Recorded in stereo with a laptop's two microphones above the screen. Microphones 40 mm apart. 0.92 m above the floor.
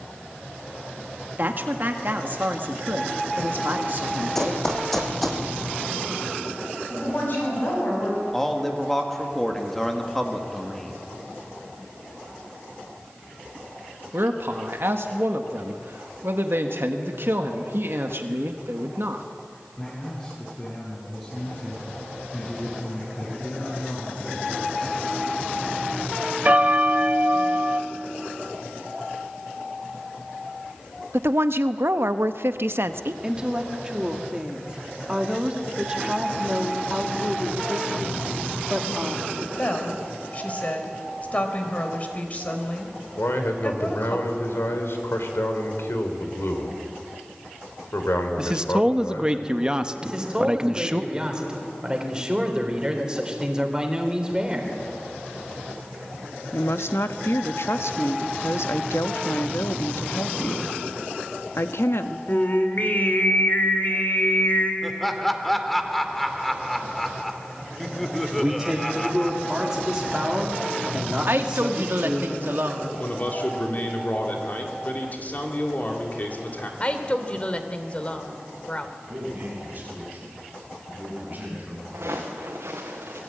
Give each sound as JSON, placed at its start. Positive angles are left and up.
{"t": 1.4, "sound": "a woman speaking", "side_deg": -45, "distance_m": 1.5}
{"t": 4.3, "sound": "running footsteps", "side_deg": 10, "distance_m": 2.5}
{"t": 6.9, "sound": "a woman speaking", "side_deg": 50, "distance_m": 7.0}
{"t": 8.3, "sound": "a man speaking", "side_deg": 5, "distance_m": 1.7}
{"t": 14.1, "sound": "a man speaking", "side_deg": -60, "distance_m": 1.4}
{"t": 19.8, "sound": "a man speaking", "side_deg": 35, "distance_m": 9.5}
{"t": 26.4, "sound": "a bell", "side_deg": -40, "distance_m": 0.9}
{"t": 31.1, "sound": "a woman speaking", "side_deg": -65, "distance_m": 0.9}
{"t": 33.2, "sound": "a woman speaking", "side_deg": -20, "distance_m": 2.5}
{"t": 39.6, "sound": "a woman speaking", "side_deg": 35, "distance_m": 3.5}
{"t": 43.2, "sound": "a man speaking", "side_deg": 75, "distance_m": 3.0}
{"t": 48.4, "sound": "a man speaking", "side_deg": -20, "distance_m": 1.3}
{"t": 50.0, "sound": "a man speaking", "side_deg": -15, "distance_m": 4.0}
{"t": 56.5, "sound": "a woman speaking", "side_deg": 75, "distance_m": 0.9}
{"t": 62.3, "sound": "singing", "side_deg": 45, "distance_m": 1.8}
{"t": 64.8, "sound": "laughter", "side_deg": 5, "distance_m": 2.5}
{"t": 68.3, "sound": "a man speaking", "side_deg": -15, "distance_m": 2.5}
{"t": 71.3, "sound": "a woman speaking", "side_deg": -55, "distance_m": 2.0}
{"t": 73.0, "sound": "a man speaking", "side_deg": 40, "distance_m": 2.5}
{"t": 76.8, "sound": "a woman speaking", "side_deg": 30, "distance_m": 2.5}
{"t": 79.0, "sound": "a man speaking", "side_deg": -45, "distance_m": 6.5}
{"t": 81.9, "sound": "footsteps", "side_deg": -80, "distance_m": 4.5}